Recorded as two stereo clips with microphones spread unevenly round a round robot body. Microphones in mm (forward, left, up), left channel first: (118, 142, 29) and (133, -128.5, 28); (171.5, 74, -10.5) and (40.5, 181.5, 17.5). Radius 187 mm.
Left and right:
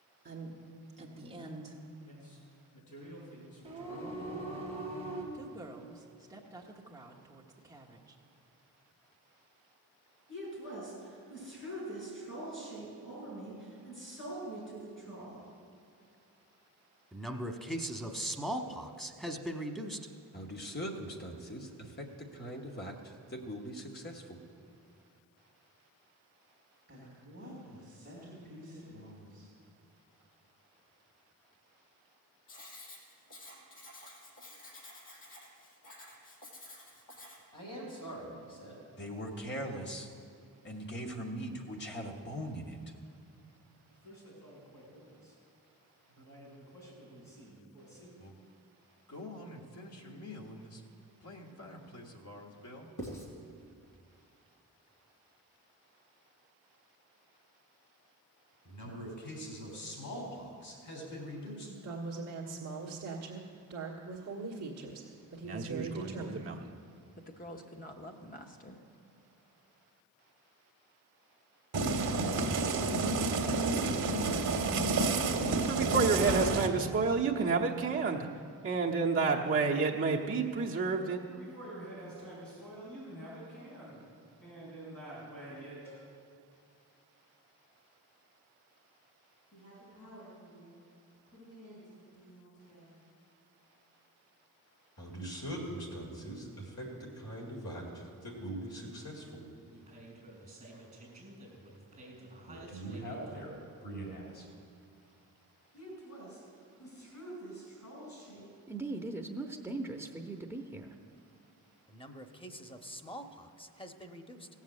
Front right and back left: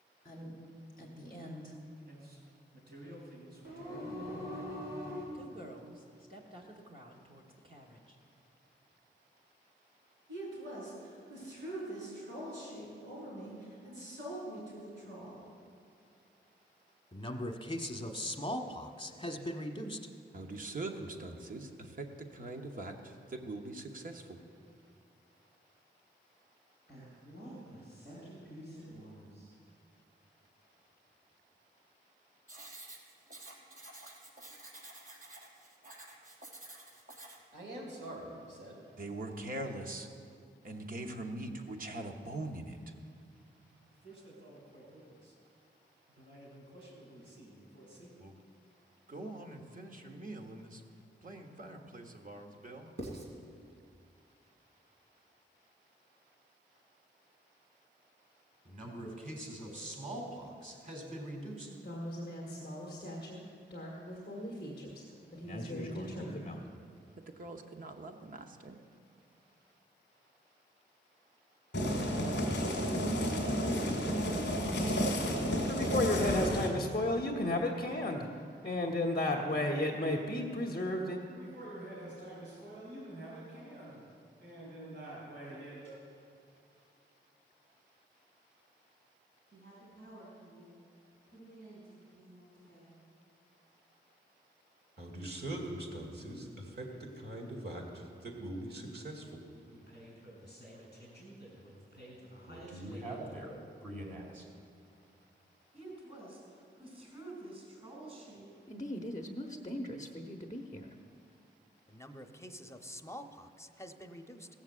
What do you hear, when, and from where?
0.2 s a woman speaking: 115° right, 1.5 m; by 1.8 s 165° right, 1.5 m
2.0 s a man speaking: 120° left, 5.5 m
3.6 s singing: 160° right, 2 m
5.3 s a woman speaking: 160° right, 1.0 m
10.3 s a woman speaking: 160° left, 6 m
17.1 s a man speaking: 5° left, 1.1 m
20.3 s a man speaking: 125° left, 1.0 m
26.9 s a woman speaking: 145° right, 2.5 m
32.5 s writing: 105° left, 3 m
37.5 s a man speaking: 125° left, 3.5 m
39.0 s a man speaking: 125° left, 1.1 m
43.9 s a man speaking: 145° left, 4.5 m
48.2 s a man speaking: 105° left, 1.5 m
53.0 s writing: 135° left, 2.5 m
58.6 s a man speaking: 95° left, 4 m
61.8 s a woman speaking: 100° right, 1.5 m
65.4 s a man speaking: 80° right, 1.2 m
67.2 s a woman speaking: 135° left, 0.8 m
71.7 s boiling: 85° right, 1.3 m
75.7 s a man speaking: 85° right, 1.1 m
81.3 s a man speaking: 155° left, 4 m
85.8 s a cowbell: 150° left, 6 m
89.5 s a woman speaking: 140° left, 5 m
95.0 s a man speaking: 125° left, 2.5 m
99.7 s a man speaking: 165° right, 5 m
102.5 s a man speaking: 105° left, 4 m
105.7 s a woman speaking: 85° left, 5 m
108.7 s a woman speaking: 10° right, 0.9 m
111.9 s a man speaking: 25° left, 1.0 m